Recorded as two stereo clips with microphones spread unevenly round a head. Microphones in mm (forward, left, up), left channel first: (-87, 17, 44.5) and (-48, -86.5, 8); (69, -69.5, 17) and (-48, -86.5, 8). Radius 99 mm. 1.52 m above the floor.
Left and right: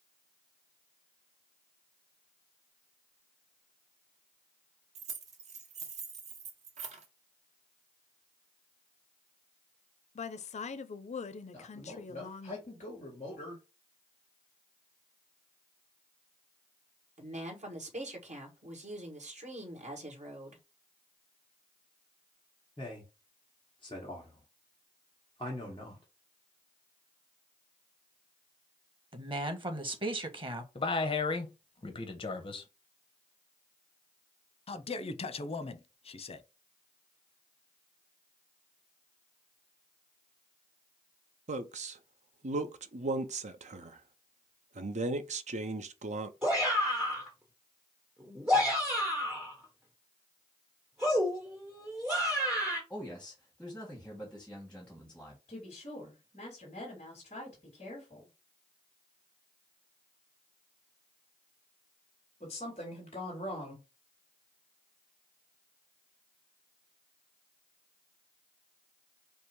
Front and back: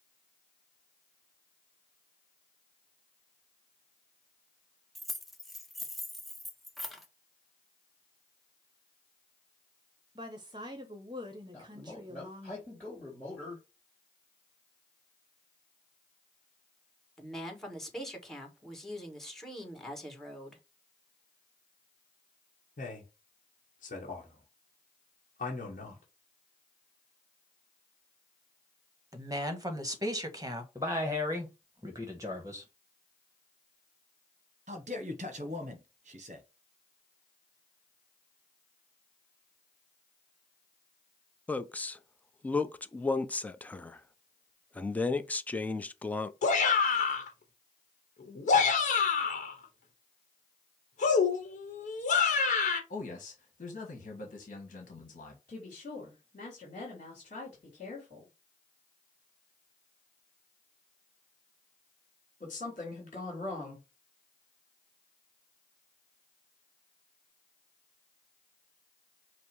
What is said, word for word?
By the side of a wood in a Not country remote. No, along I can go remoter. The man from the spacer camp was using the stream as his road. Nay, said Otto, I know not. The man from the spacer camp. Goodbye, Harry, repeated Jarvis. How dare you touch a woman, she said. Folks looked once at her and then exchanged glances. Oh yes, there's nothing here but this young gentleman's life. To be sure, Master Meadow-Mouse tried to be careful. But something had gone wrong.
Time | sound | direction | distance
5.0 | keys jangling | 80° right | 1.0 m
10.2 | a woman speaking | 125° left | 0.6 m
11.5 | a man speaking | 95° left | 2.5 m
17.2 | a woman speaking | 80° right | 1.8 m
22.8 | a man speaking | 50° left | 1.1 m
29.1 | a woman speaking | 115° right | 1.3 m
30.8 | a man speaking | 115° left | 0.9 m
34.7 | a man speaking | 140° left | 0.7 m
41.5 | a man speaking | 70° right | 0.7 m
46.4 | a shout | 15° left | 0.9 m
52.9 | a man speaking | 30° left | 1.3 m
55.5 | a woman speaking | 60° left | 2.5 m
62.4 | a woman speaking | 60° left | 2.5 m